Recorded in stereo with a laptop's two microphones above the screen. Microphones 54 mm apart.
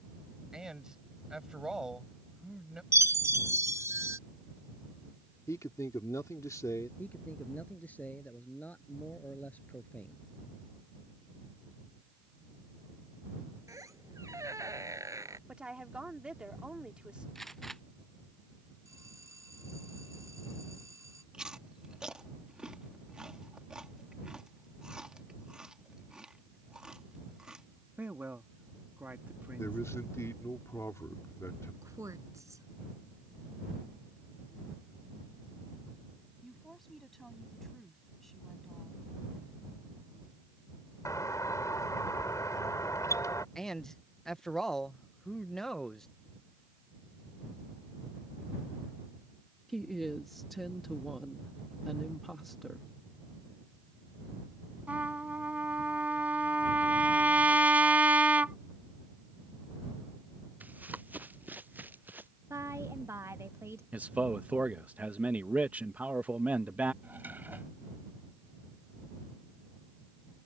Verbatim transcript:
And, after all, who knows? He could think of nothing to say. He could think of nothing to say that was not more or less profane. But I have gone thither only to escape. Farewell, cried the prince. There is indeed no proverb that... Quartz. You force me to tell you the truth, she went on. And, after all, who knows? He is ten to one, an imposter. By and by they played. His foe, Thorgest, has many rich and powerful men to back.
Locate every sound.
0.5 s a man speaking: 10° right (ahead or behind)
2.9 s a chime: 60° right (ahead or behind)
5.5 s a man speaking: 75° left (ahead or behind)
7.0 s a man speaking: 30° left (ahead or behind)
13.7 s a squeak: 80° right
15.5 s a woman speaking: 20° right (ahead or behind)
17.4 s a gunshot: 5° left (ahead or behind)
18.9 s a bell: 70° right (ahead or behind)
21.3 s chewing: 15° right (ahead or behind)
28.0 s a man speaking: 35° right (ahead or behind)
29.6 s a man speaking: 60° left (ahead or behind)
31.8 s a woman speaking: 75° right (ahead or behind)
36.4 s a woman speaking: 5° left (ahead or behind)
41.0 s a doorbell: 80° left
43.5 s a man speaking: 10° left (ahead or behind)
49.7 s a woman speaking: centre (ahead or behind)
54.9 s a trumpet: 30° right (ahead or behind)
60.6 s running footsteps: 30° right (ahead or behind); by 62.3 s 35° right (ahead or behind)
62.5 s a woman speaking: 55° right (ahead or behind)
63.9 s a man speaking: 30° right (ahead or behind)
67.0 s a drawer: 35° right (ahead or behind)